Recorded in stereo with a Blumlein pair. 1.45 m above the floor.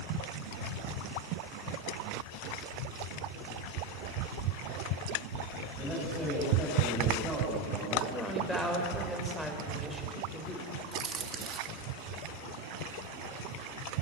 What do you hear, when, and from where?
5.8 s a man speaking: straight ahead, 9 m
8.1 s a woman speaking: 5° left, 5 m
10.9 s a crack: 25° right, 3 m